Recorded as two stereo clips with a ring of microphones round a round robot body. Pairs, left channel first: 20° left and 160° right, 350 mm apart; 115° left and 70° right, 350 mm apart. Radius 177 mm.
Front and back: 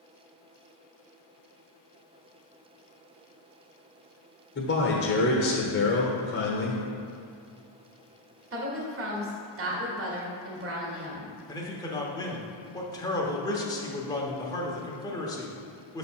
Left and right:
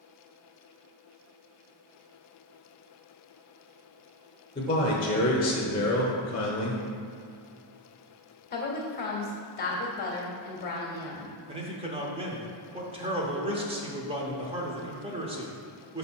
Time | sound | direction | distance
4.5 | a man speaking | 50° left | 0.9 m
8.5 | a woman speaking | 165° left | 1.5 m
11.5 | a man speaking | 35° right | 0.8 m